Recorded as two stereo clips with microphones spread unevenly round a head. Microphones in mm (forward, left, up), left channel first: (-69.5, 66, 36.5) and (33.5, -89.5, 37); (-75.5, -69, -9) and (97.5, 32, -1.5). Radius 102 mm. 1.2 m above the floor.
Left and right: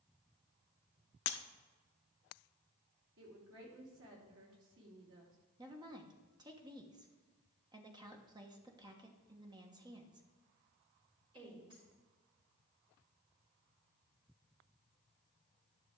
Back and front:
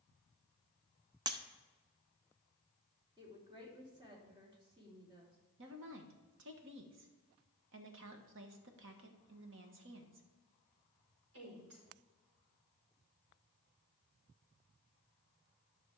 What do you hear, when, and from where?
1.3 s breaking glass: 95° left, 0.6 m
3.2 s a woman speaking: 40° right, 2.5 m
5.6 s a woman speaking: 10° left, 1.2 m
11.3 s a woman speaking: 10° left, 4.5 m